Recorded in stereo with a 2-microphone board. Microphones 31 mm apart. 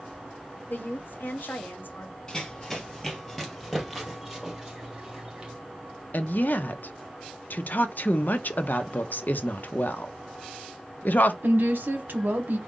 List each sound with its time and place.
0.7 s a woman speaking: 75° left (ahead or behind), 1.1 m
2.3 s running footsteps: 20° left (ahead or behind), 1.9 m; by 5.5 s 20° right (ahead or behind), 2.5 m
6.1 s a woman speaking: 65° left (ahead or behind), 0.7 m
11.4 s a woman speaking: 75° right (ahead or behind), 1.2 m